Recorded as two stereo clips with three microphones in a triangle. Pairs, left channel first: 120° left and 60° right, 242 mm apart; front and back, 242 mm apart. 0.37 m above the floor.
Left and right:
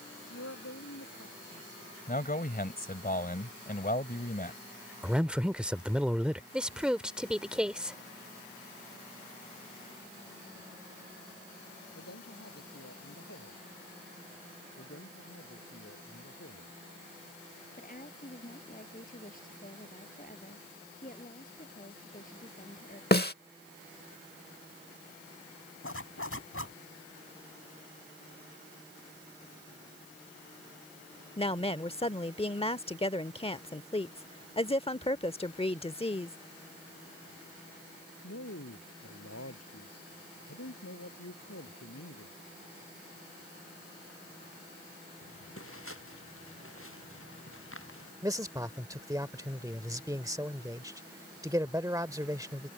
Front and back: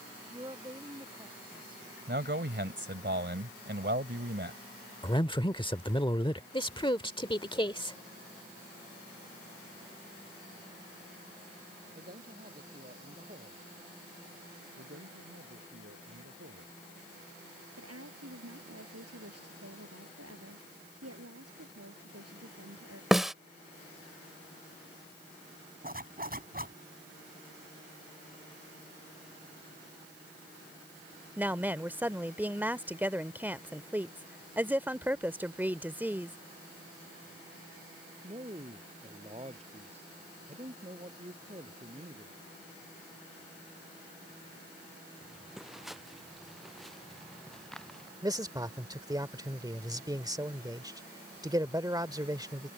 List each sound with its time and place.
0.3 s a woman speaking: 110° left
2.1 s a man speaking: 160° left
5.0 s a man speaking: 20° left
6.5 s a woman speaking: 20° left
11.9 s a man speaking: 130° left
14.8 s a man speaking: 155° left
17.8 s a woman speaking: 175° left
23.1 s a snare drum: 90° left
25.8 s a zipper: 135° left
31.4 s a woman speaking: 110° left
38.2 s a man speaking: 115° left
45.2 s footsteps: 90° left; by 48.1 s 85° left
48.2 s a man speaking: 120° right